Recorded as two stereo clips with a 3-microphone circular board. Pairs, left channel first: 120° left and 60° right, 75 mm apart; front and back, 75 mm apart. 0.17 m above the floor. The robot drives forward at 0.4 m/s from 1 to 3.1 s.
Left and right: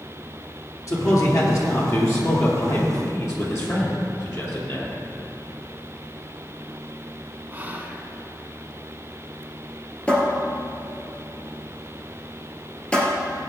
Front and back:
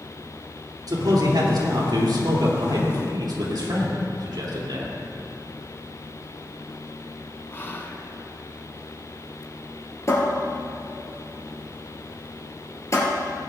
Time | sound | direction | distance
0.9 | a man speaking | 160° left | 2.5 m
7.5 | whispering | 20° right | 1.5 m
10.1 | a cupboard door | 45° left | 2 m